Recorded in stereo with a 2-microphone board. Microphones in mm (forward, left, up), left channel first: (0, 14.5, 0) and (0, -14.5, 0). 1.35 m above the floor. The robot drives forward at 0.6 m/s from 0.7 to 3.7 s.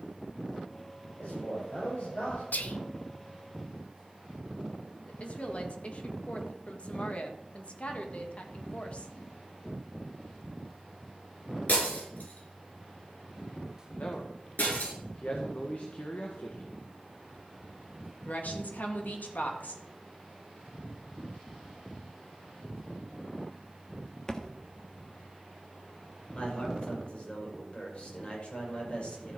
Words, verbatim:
The Israelites issued forth from Samaria and scattered the attacking force. Now, he has no curiosity. Directions come with each box. My heart felt as though it would burst, and I tried my best to get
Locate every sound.
1.2 s a man speaking: 80° left, 5.5 m; by 2.4 s 85° left, 5.5 m
2.5 s whispering: 65° left (ahead or behind), 1.1 m; by 2.8 s 60° left (ahead or behind), 1.2 m
5.1 s a woman speaking: 50° left (ahead or behind), 1.5 m
11.7 s breaking glass: 70° left (ahead or behind), 4.5 m
14.0 s a man speaking: 75° left (ahead or behind), 1.4 m
18.2 s a woman speaking: 85° left, 2 m
24.3 s a thud: 25° left (ahead or behind), 1.1 m
26.3 s a man speaking: 45° left (ahead or behind), 5.5 m